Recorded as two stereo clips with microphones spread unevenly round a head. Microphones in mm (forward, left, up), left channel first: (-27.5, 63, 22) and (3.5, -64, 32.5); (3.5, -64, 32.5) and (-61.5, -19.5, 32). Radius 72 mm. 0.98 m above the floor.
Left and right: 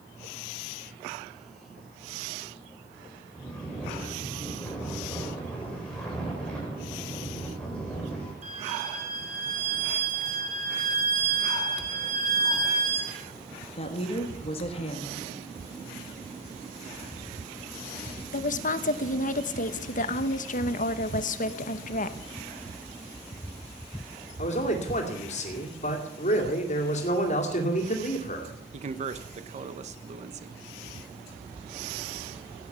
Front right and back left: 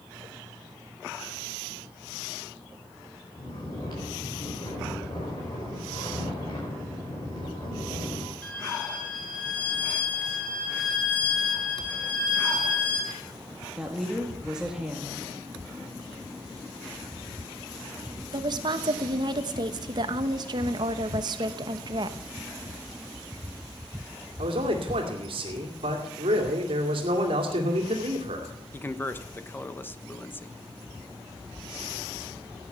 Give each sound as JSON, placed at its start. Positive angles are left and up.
{"t": 3.4, "sound": "snoring", "azimuth_deg": 20, "distance_m": 4.5}
{"t": 8.4, "sound": "a violin", "azimuth_deg": -115, "distance_m": 4.0}
{"t": 13.8, "sound": "a woman speaking", "azimuth_deg": 60, "distance_m": 1.8}
{"t": 18.3, "sound": "a woman speaking", "azimuth_deg": 110, "distance_m": 0.9}
{"t": 24.4, "sound": "a man speaking", "azimuth_deg": 135, "distance_m": 2.0}
{"t": 28.7, "sound": "a man speaking", "azimuth_deg": -95, "distance_m": 1.1}